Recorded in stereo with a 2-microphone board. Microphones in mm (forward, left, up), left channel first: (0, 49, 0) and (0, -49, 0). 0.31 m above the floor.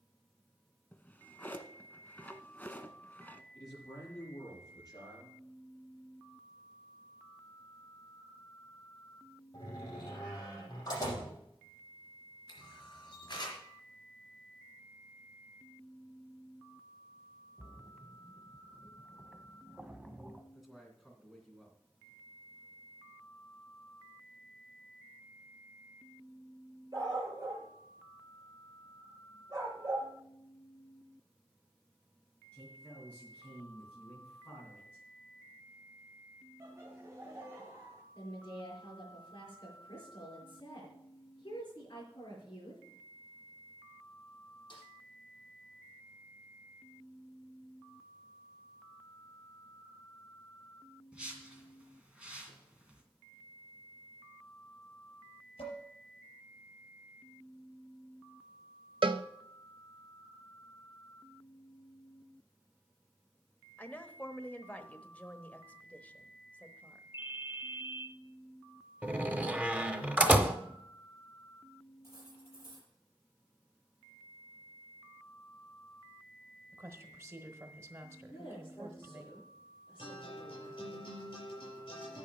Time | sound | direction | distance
0.9 | a drawer | 20° left (ahead or behind) | 0.7 m
3.5 | a man speaking | 35° left (ahead or behind) | 6 m
9.5 | a door slam | 40° left (ahead or behind) | 7 m
12.5 | a camera shutter | 45° left (ahead or behind) | 3.5 m
17.6 | a splash | 5° right (ahead or behind) | 0.9 m
20.5 | a man speaking | centre (ahead or behind) | 2.5 m
26.9 | a dog barking | 40° right (ahead or behind) | 3.5 m
32.5 | a man speaking | 15° left (ahead or behind) | 3 m
36.6 | laughter | 30° right (ahead or behind) | 1.8 m
38.1 | a woman speaking | 50° left (ahead or behind) | 5.5 m
44.7 | a snare drum | 55° left (ahead or behind) | 4 m
51.1 | a whoosh | 10° right (ahead or behind) | 2.5 m
55.6 | dishes clattering | 65° left (ahead or behind) | 5 m
59.0 | a cowbell | 60° right (ahead or behind) | 0.5 m
63.8 | a woman speaking | 15° left (ahead or behind) | 0.9 m
67.1 | a ringtone | 65° left (ahead or behind) | 1.7 m
69.0 | a door slam | 15° right (ahead or behind) | 0.8 m
72.0 | cutlery clinking | 25° left (ahead or behind) | 5.5 m
76.7 | a woman speaking | 30° right (ahead or behind) | 1.2 m
78.3 | a woman speaking | 50° left (ahead or behind) | 6 m
80.0 | a guitar | 60° left (ahead or behind) | 5.5 m